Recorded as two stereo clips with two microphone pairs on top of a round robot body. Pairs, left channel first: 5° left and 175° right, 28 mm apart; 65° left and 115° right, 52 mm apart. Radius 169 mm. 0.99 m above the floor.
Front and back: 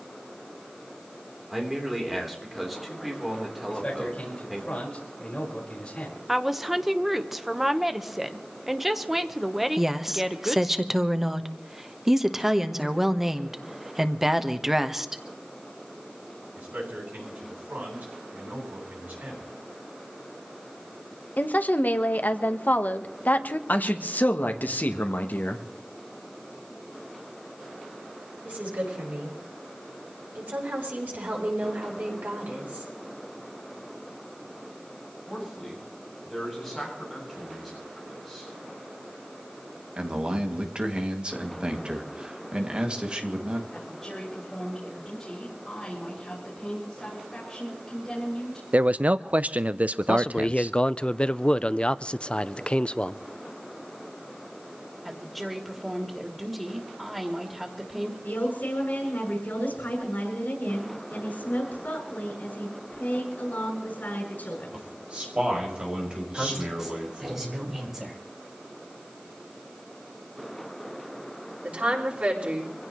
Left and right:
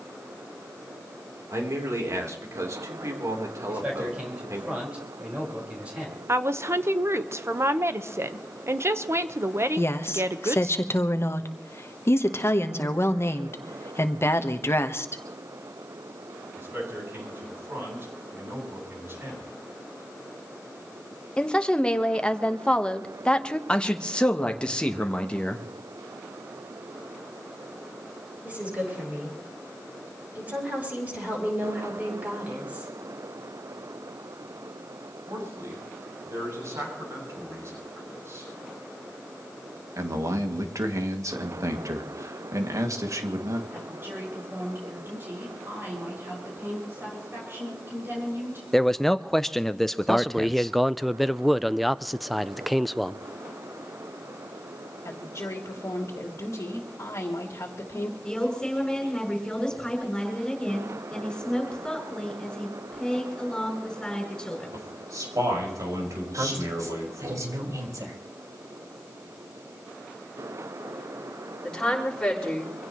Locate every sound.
1.5 s a man speaking: 90° right, 3.5 m
3.7 s a man speaking: 50° right, 5 m
6.3 s a woman speaking: 95° right, 1.3 m
9.8 s a woman speaking: 105° left, 1.3 m
16.6 s a man speaking: 160° right, 8 m
21.4 s a woman speaking: 10° right, 1.3 m
23.7 s a man speaking: 10° right, 1.1 m
28.4 s a woman speaking: 175° right, 7 m
35.3 s a man speaking: 85° right, 8 m
40.0 s a man speaking: 120° right, 2.5 m
43.7 s a woman speaking: 70° right, 6 m
48.7 s a man speaking: 150° left, 0.5 m
50.1 s a man speaking: 30° right, 0.6 m
55.0 s a woman speaking: 100° left, 2.5 m
58.2 s a woman speaking: 10° right, 7 m
64.7 s a man speaking: 125° right, 6 m
66.3 s a woman speaking: 100° right, 4.5 m
71.6 s a woman speaking: 145° left, 5.5 m